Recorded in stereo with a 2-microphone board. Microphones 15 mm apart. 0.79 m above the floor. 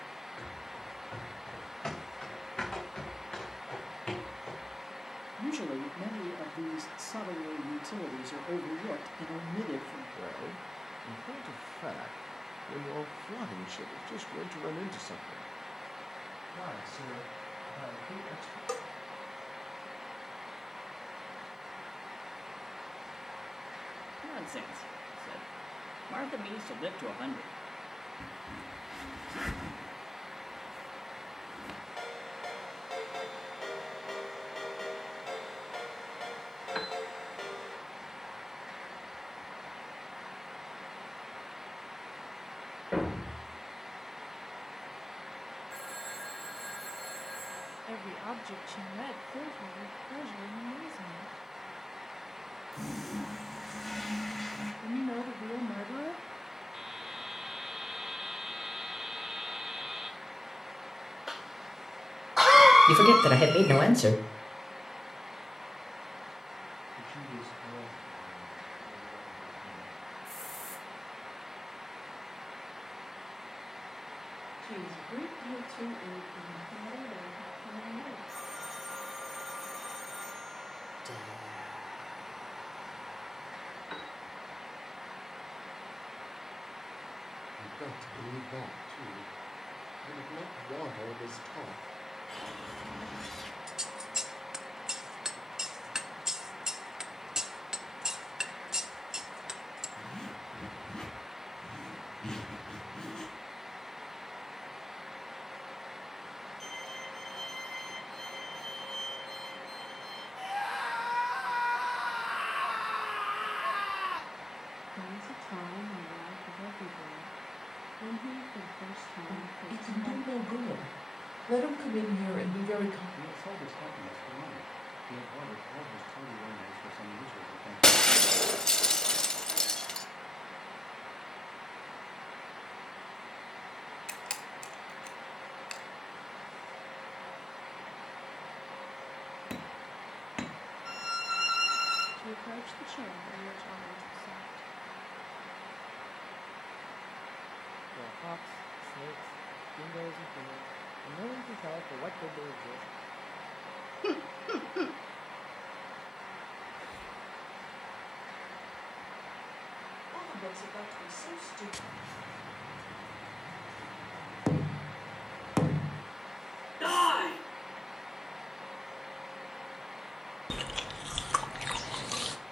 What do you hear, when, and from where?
0.4 s running footsteps: 65° left (ahead or behind), 6.5 m; by 4.7 s 80° left, 4.5 m
5.4 s a man speaking: 25° right (ahead or behind), 1.5 m
10.2 s a man speaking: 20° right (ahead or behind), 1.0 m
16.5 s a man speaking: 15° left (ahead or behind), 5.5 m
18.7 s a bell: 60° left (ahead or behind), 2.0 m
24.2 s a man speaking: 50° right (ahead or behind), 1.5 m
28.2 s a crack: 20° right (ahead or behind), 1.6 m
32.0 s a ringtone: 20° left (ahead or behind), 4.5 m
36.8 s a piano: 10° left (ahead or behind), 0.7 m
42.9 s a thud: 20° right (ahead or behind), 5 m
45.7 s a phone ringing: 35° left (ahead or behind), 8 m
47.9 s a woman speaking: 20° right (ahead or behind), 0.9 m
52.7 s a toilet flushing: 5° left (ahead or behind), 3 m
54.8 s a woman speaking: 30° left (ahead or behind), 1.6 m
56.7 s a buzzer: 25° right (ahead or behind), 2 m
61.3 s a cough: 15° right (ahead or behind), 1.1 m
62.9 s a man speaking: 5° left (ahead or behind), 2.5 m
67.0 s a man speaking: 70° left (ahead or behind), 6 m
70.2 s a hiss: 15° left (ahead or behind), 2.5 m
74.6 s a woman speaking: 75° left (ahead or behind), 2 m
76.7 s a woman speaking: 70° left (ahead or behind), 6.5 m
78.3 s a phone ringing: 25° left (ahead or behind), 7 m
81.0 s whispering: 5° left (ahead or behind), 2.5 m
83.9 s a piano: 5° right (ahead or behind), 1.0 m
87.6 s a man speaking: 70° left (ahead or behind), 2 m
92.3 s a whoosh: 35° left (ahead or behind), 4.5 m
93.7 s scissors: 40° right (ahead or behind), 1.0 m
100.0 s a zipper: 80° left, 4 m
106.6 s a violin: 25° left (ahead or behind), 5 m
110.3 s a scream: centre (ahead or behind), 2 m
115.0 s a woman speaking: 45° left (ahead or behind), 1.1 m
119.3 s a woman speaking: 80° left, 3 m
123.2 s a man speaking: 40° right (ahead or behind), 1.6 m
127.8 s breaking glass: 55° left (ahead or behind), 0.8 m
134.1 s a camera shutter: 85° left, 1.3 m
139.5 s hammering: 30° right (ahead or behind), 1.5 m
140.8 s a violin: 40° right (ahead or behind), 2.5 m
142.2 s a woman speaking: 20° right (ahead or behind), 1.1 m
148.0 s a man speaking: 25° left (ahead or behind), 0.6 m
154.0 s laughter: 65° left (ahead or behind), 1.7 m
156.6 s a squeak: 80° left, 6 m
160.1 s a woman speaking: 80° left, 3.5 m
161.7 s tapping: 10° right (ahead or behind), 0.9 m
166.8 s a shout: 55° left (ahead or behind), 9 m
170.5 s chewing: centre (ahead or behind), 1.1 m